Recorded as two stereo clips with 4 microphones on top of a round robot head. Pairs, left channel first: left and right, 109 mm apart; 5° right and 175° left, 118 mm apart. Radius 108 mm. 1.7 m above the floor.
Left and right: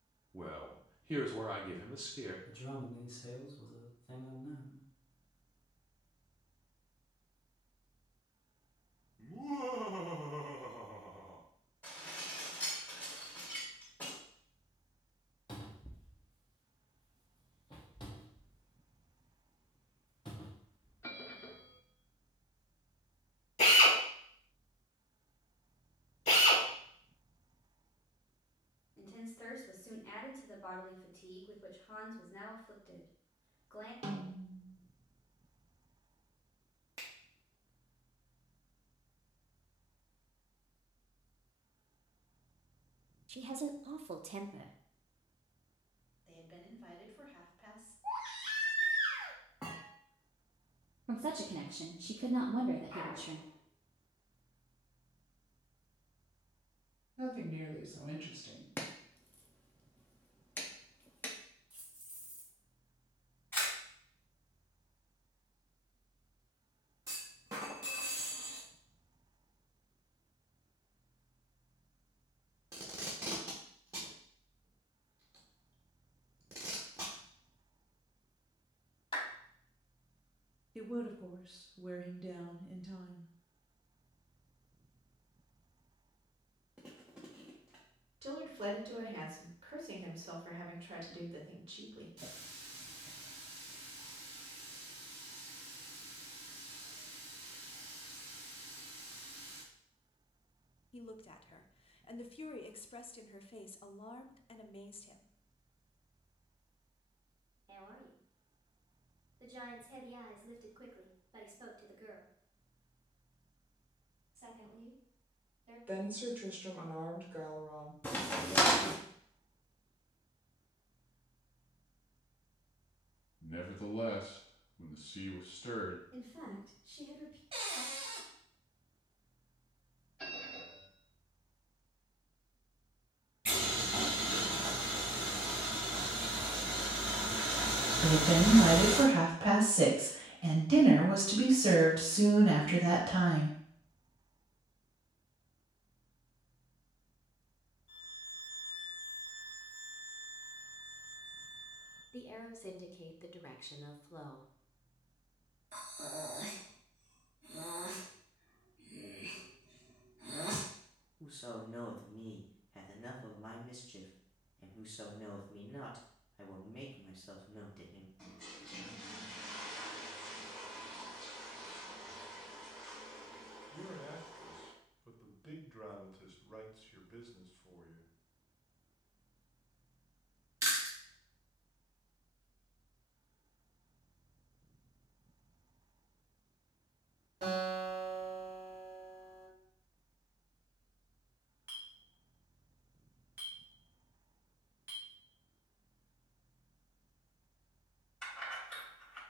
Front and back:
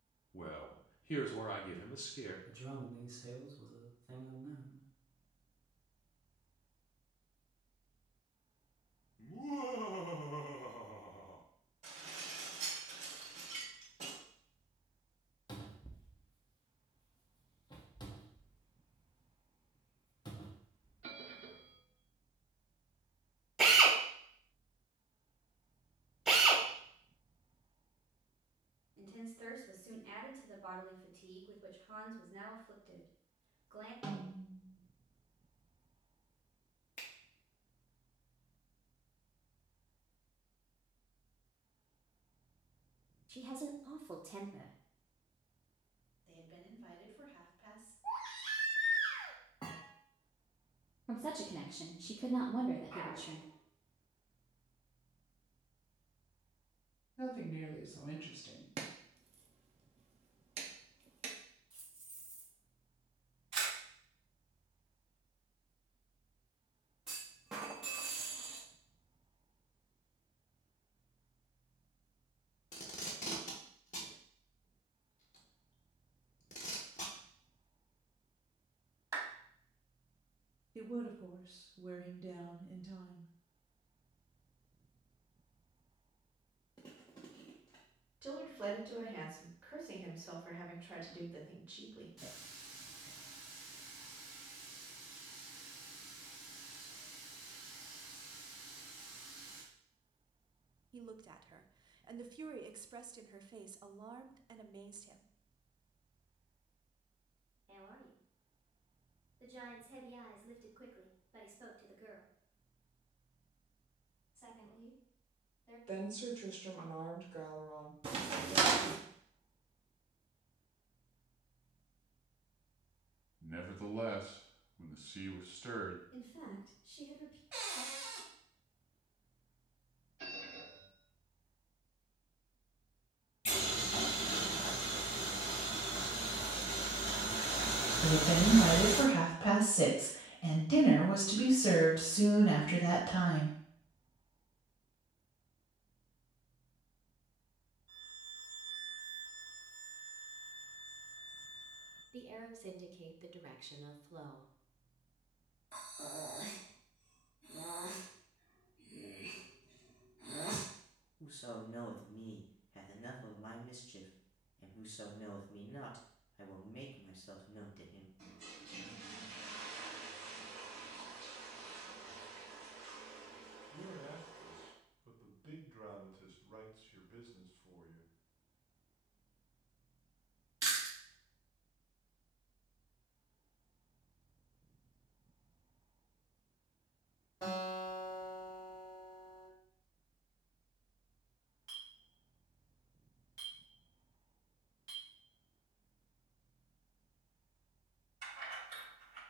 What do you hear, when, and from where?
0.3 s a man speaking: 15° right, 0.7 m
2.5 s a man speaking: 115° left, 2.5 m
9.2 s laughter: straight ahead, 0.7 m
11.8 s dishes clattering: 165° left, 3 m
15.5 s a cupboard door: 30° left, 0.6 m
21.0 s a bell: 155° left, 0.6 m
23.6 s a drill: 90° left, 1.6 m
29.0 s a woman speaking: 155° left, 1.2 m
34.0 s a snare drum: 100° right, 1.3 m
37.0 s a finger snap: 20° right, 0.5 m
43.3 s a woman speaking: 110° right, 0.5 m
46.3 s a woman speaking: 170° right, 2 m
48.0 s a baby crying: 50° right, 0.5 m
49.6 s a thud: 20° right, 1.0 m
51.1 s a woman speaking: 90° right, 0.6 m
52.9 s a clunk: 70° right, 1.9 m
57.2 s a woman speaking: 75° right, 3 m
58.8 s chopping: 160° left, 0.6 m
61.7 s keys jangling: 150° right, 1.0 m
63.5 s a camera shutter: 160° left, 3 m
67.1 s a clunk: 105° right, 0.6 m
72.7 s tape being pulled: 20° right, 0.8 m
79.1 s a clap: 115° left, 2.5 m
80.8 s a woman speaking: 170° right, 0.6 m
86.8 s chewing: 25° right, 0.9 m
88.2 s a woman speaking: 110° right, 1.9 m
92.2 s a running tap: 95° right, 2.5 m
100.9 s a woman speaking: 120° left, 0.6 m
107.7 s a woman speaking: 135° right, 1.7 m
114.3 s a woman speaking: 75° right, 3 m
115.9 s a woman speaking: 160° right, 2 m
118.0 s a crack: 155° left, 0.7 m
123.4 s a man speaking: 105° left, 1.9 m
126.1 s a woman speaking: 15° right, 2 m
127.5 s a cupboard door: 105° right, 2 m
130.2 s a bell: 170° left, 3 m
133.4 s boiling: 15° right, 2.5 m
138.0 s a woman speaking: 50° right, 1.6 m
147.9 s a violin: 125° left, 0.8 m
152.1 s a woman speaking: 155° left, 0.9 m
155.7 s breathing: 55° right, 1.5 m
161.2 s a man speaking: 5° left, 0.8 m
168.2 s a toilet flushing: 175° left, 3 m
173.7 s a man speaking: straight behind, 1.8 m
180.6 s chewing: 125° right, 0.7 m
187.4 s a guitar: 70° right, 2.5 m
191.7 s a clink: 135° right, 0.6 m
198.2 s keys jangling: 175° left, 3 m